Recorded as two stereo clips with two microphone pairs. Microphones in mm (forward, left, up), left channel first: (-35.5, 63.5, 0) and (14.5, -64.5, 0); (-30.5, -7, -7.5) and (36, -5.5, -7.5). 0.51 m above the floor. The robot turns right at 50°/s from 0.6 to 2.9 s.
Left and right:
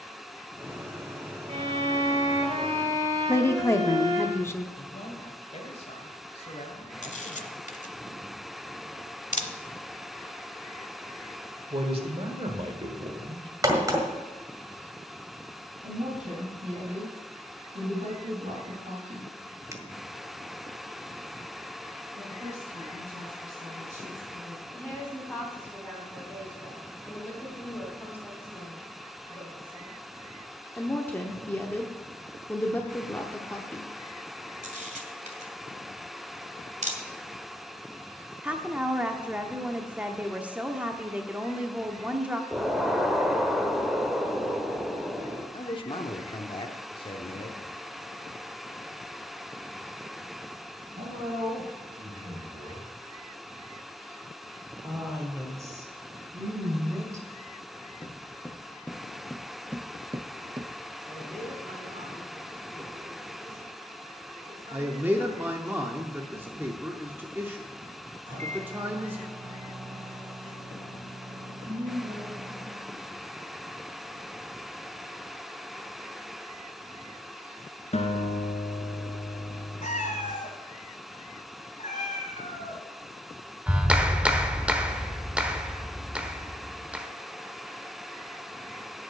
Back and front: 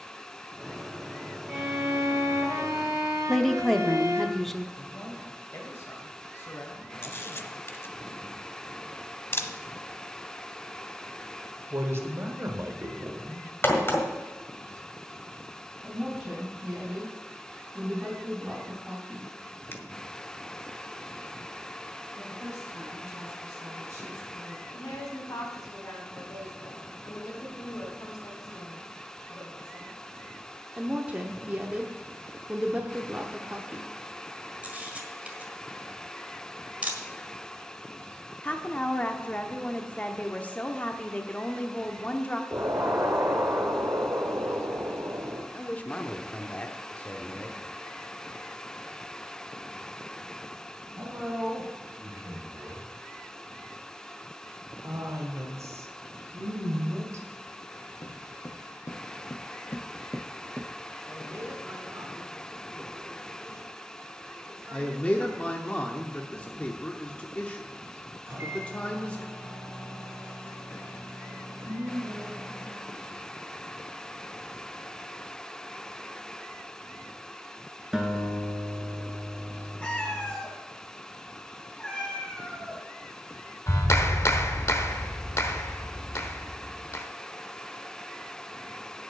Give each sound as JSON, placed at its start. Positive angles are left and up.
{"t": 1.5, "sound": "a violin", "azimuth_deg": -85, "distance_m": 2.5}
{"t": 3.3, "sound": "a woman speaking", "azimuth_deg": 100, "distance_m": 0.6}
{"t": 4.8, "sound": "a man speaking", "azimuth_deg": 140, "distance_m": 2.5}
{"t": 7.0, "sound": "a camera shutter", "azimuth_deg": 135, "distance_m": 0.9}
{"t": 11.7, "sound": "a man speaking", "azimuth_deg": -35, "distance_m": 1.5}
{"t": 13.6, "sound": "a crack", "azimuth_deg": -130, "distance_m": 1.9}
{"t": 15.8, "sound": "a woman speaking", "azimuth_deg": -65, "distance_m": 3.5}
{"t": 19.7, "sound": "a finger snap", "azimuth_deg": -130, "distance_m": 1.1}
{"t": 22.1, "sound": "a woman speaking", "azimuth_deg": -35, "distance_m": 4.5}
{"t": 24.7, "sound": "a woman speaking", "azimuth_deg": -175, "distance_m": 4.0}
{"t": 30.8, "sound": "a woman speaking", "azimuth_deg": 50, "distance_m": 0.8}
{"t": 34.6, "sound": "a camera shutter", "azimuth_deg": -65, "distance_m": 1.6}
{"t": 38.4, "sound": "a woman speaking", "azimuth_deg": -140, "distance_m": 0.9}
{"t": 42.5, "sound": "an explosion", "azimuth_deg": 10, "distance_m": 1.2}
{"t": 45.5, "sound": "a man speaking", "azimuth_deg": 125, "distance_m": 0.9}
{"t": 51.0, "sound": "a man speaking", "azimuth_deg": -65, "distance_m": 3.0}
{"t": 54.8, "sound": "a woman speaking", "azimuth_deg": -5, "distance_m": 2.0}
{"t": 58.0, "sound": "footsteps", "azimuth_deg": -170, "distance_m": 1.9}
{"t": 61.0, "sound": "a man speaking", "azimuth_deg": -40, "distance_m": 6.0}
{"t": 64.7, "sound": "a man speaking", "azimuth_deg": -130, "distance_m": 0.8}
{"t": 68.3, "sound": "a microwave", "azimuth_deg": -45, "distance_m": 5.5}
{"t": 71.6, "sound": "a woman speaking", "azimuth_deg": -15, "distance_m": 5.5}
{"t": 77.9, "sound": "a guitar", "azimuth_deg": 80, "distance_m": 1.5}
{"t": 79.8, "sound": "a cat meowing", "azimuth_deg": 110, "distance_m": 2.0}
{"t": 83.7, "sound": "a clap", "azimuth_deg": -150, "distance_m": 0.9}